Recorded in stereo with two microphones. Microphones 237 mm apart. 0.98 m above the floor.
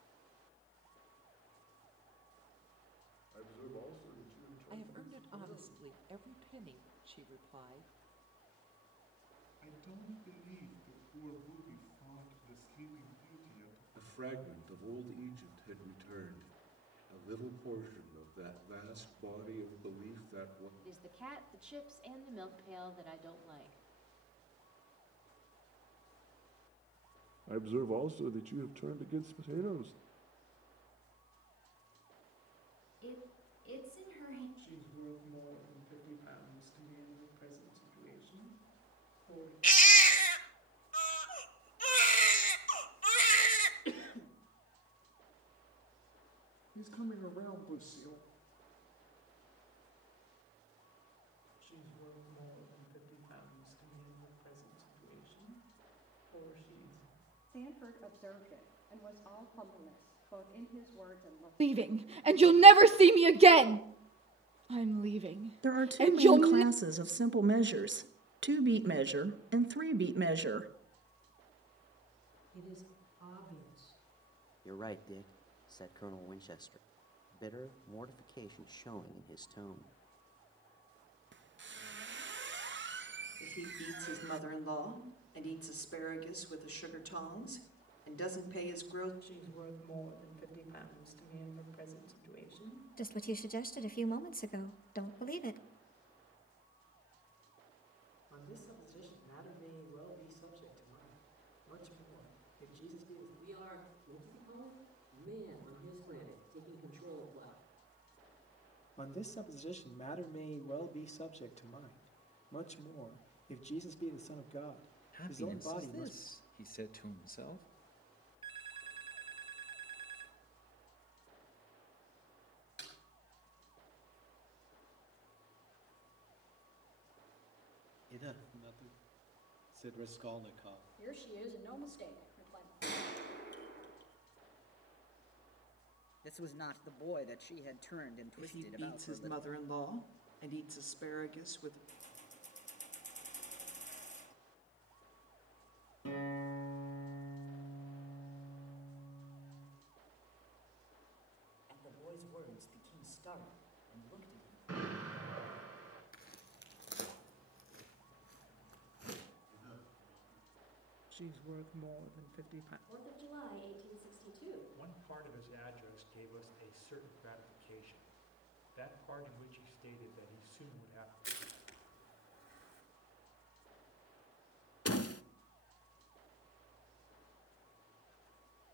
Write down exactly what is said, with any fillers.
I observe also that you I have earned it honestly, every penny, she replied. I don't believe the poor Ruby found the Sleeping Beauty yet. A fragment of old Egypt had returned. A little portion of that vast body of belief that what it is the cat, the chips, and the milk pail that I don't like. I observe also that you have turned against potatoes. It, it's in her hand. She's worth more than fifty pounds to me in the present situation. Or he's coming around, Lucille. She's worth more than fifty pounds to me in the present situation. Or she's... Sanford observed it, and was all humbleness, both in his words and looks. Leaving, and you'll never see me again! I'm leaving. There are two main classes of simple measures, two-beat measure and three-beat measure. It is obvious. You're right, Dick, said Colonel Winchester, bitter mortification showing in his tone. If he beats his mother-in-law and eats asparagus with the sugar tongs and doesn't pay his groceries, she's worth more than fifty pounds to me in her present situation. Just what you suggested a few moments ago. Don't believe it. On this supposition, Adam may well be subject to mine. Much more, if Jesus is. We are, what do you call it? Man on his planet, taking control of life. On this supposition, matter may well be subject to mind. Much more, if Jesus be the Son of God. Happiness his own body is this, must... he said to himself. Ida. Nothing, said Raskolnikov. Here she is, and no mistake, replied. This was not the boy that she had turned and twisted about. If he beats his mother-in-law and eats asparagus with... At the boy's words, the king started and looked at him. She's worth more than fifty pounds. fourth of July, eighteen sixty-two. One part of his address gave us a certain gratification. That part in which he stated that he soon would have to...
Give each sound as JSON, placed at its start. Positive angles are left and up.
{"t": 3.3, "sound": "a man speaking", "side_deg": 40, "distance_m": 3.0}
{"t": 4.7, "sound": "a woman speaking", "side_deg": -20, "distance_m": 0.9}
{"t": 9.6, "sound": "a man speaking", "side_deg": 35, "distance_m": 7.0}
{"t": 13.9, "sound": "a man speaking", "side_deg": -45, "distance_m": 2.0}
{"t": 20.8, "sound": "a woman speaking", "side_deg": -5, "distance_m": 2.0}
{"t": 27.5, "sound": "a man speaking", "side_deg": -30, "distance_m": 0.6}
{"t": 33.0, "sound": "a woman speaking", "side_deg": 60, "distance_m": 4.0}
{"t": 34.6, "sound": "a woman speaking", "side_deg": 50, "distance_m": 7.0}
{"t": 39.6, "sound": "a baby crying", "side_deg": 30, "distance_m": 1.4}
{"t": 43.9, "sound": "a cough", "side_deg": 65, "distance_m": 1.9}
{"t": 46.8, "sound": "a woman speaking", "side_deg": 60, "distance_m": 1.8}
{"t": 51.6, "sound": "a woman speaking", "side_deg": 75, "distance_m": 5.0}
{"t": 57.5, "sound": "a woman speaking", "side_deg": 10, "distance_m": 2.5}
{"t": 61.6, "sound": "a shout", "side_deg": -25, "distance_m": 0.6}
{"t": 65.6, "sound": "a woman speaking", "side_deg": -50, "distance_m": 1.0}
{"t": 72.5, "sound": "a woman speaking", "side_deg": 85, "distance_m": 9.5}
{"t": 74.7, "sound": "a man speaking", "side_deg": 15, "distance_m": 0.7}
{"t": 81.3, "sound": "a squeak", "side_deg": -50, "distance_m": 0.5}
{"t": 83.4, "sound": "a woman speaking", "side_deg": 65, "distance_m": 3.5}
{"t": 89.2, "sound": "a woman speaking", "side_deg": 40, "distance_m": 4.5}
{"t": 93.0, "sound": "a woman speaking", "side_deg": 35, "distance_m": 1.1}
{"t": 98.3, "sound": "a man speaking", "side_deg": 70, "distance_m": 9.0}
{"t": 103.4, "sound": "a man speaking", "side_deg": -35, "distance_m": 8.5}
{"t": 109.0, "sound": "a man speaking", "side_deg": 25, "distance_m": 1.6}
{"t": 115.1, "sound": "a man speaking", "side_deg": 35, "distance_m": 0.9}
{"t": 118.4, "sound": "a phone ringing", "side_deg": -20, "distance_m": 1.4}
{"t": 122.8, "sound": "a snare drum", "side_deg": 45, "distance_m": 6.0}
{"t": 128.1, "sound": "a man speaking", "side_deg": -25, "distance_m": 1.6}
{"t": 131.0, "sound": "a woman speaking", "side_deg": 50, "distance_m": 4.5}
{"t": 132.8, "sound": "a gunshot", "side_deg": 45, "distance_m": 4.0}
{"t": 136.2, "sound": "a man speaking", "side_deg": 45, "distance_m": 0.5}
{"t": 138.4, "sound": "a woman speaking", "side_deg": 55, "distance_m": 1.7}
{"t": 141.9, "sound": "keys jangling", "side_deg": 30, "distance_m": 0.9}
{"t": 146.1, "sound": "a guitar", "side_deg": 75, "distance_m": 5.5}
{"t": 151.7, "sound": "a man speaking", "side_deg": 30, "distance_m": 4.0}
{"t": 154.7, "sound": "an explosion", "side_deg": 85, "distance_m": 10.0}
{"t": 156.1, "sound": "footsteps", "side_deg": 35, "distance_m": 3.0}
{"t": 159.5, "sound": "a man speaking", "side_deg": -25, "distance_m": 7.0}
{"t": 161.1, "sound": "a woman speaking", "side_deg": -50, "distance_m": 1.0}
{"t": 162.9, "sound": "a woman speaking", "side_deg": 20, "distance_m": 8.5}
{"t": 164.8, "sound": "a man speaking", "side_deg": 85, "distance_m": 3.5}
{"t": 171.2, "sound": "crushing", "side_deg": 55, "distance_m": 3.5}
{"t": 174.8, "sound": "a door slam", "side_deg": 75, "distance_m": 0.6}